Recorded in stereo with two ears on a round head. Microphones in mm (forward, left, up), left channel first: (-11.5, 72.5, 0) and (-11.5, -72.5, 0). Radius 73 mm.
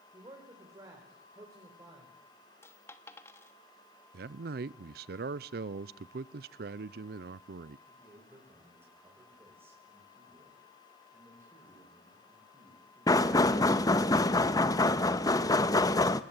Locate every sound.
0.1 s a man speaking: 20° right (ahead or behind), 4.5 m
2.6 s a dropped coin: 15° left (ahead or behind), 1.1 m
4.1 s a man speaking: 65° right (ahead or behind), 0.6 m
7.9 s a man speaking: 15° right (ahead or behind), 7 m
13.1 s knocking: 25° left (ahead or behind), 0.9 m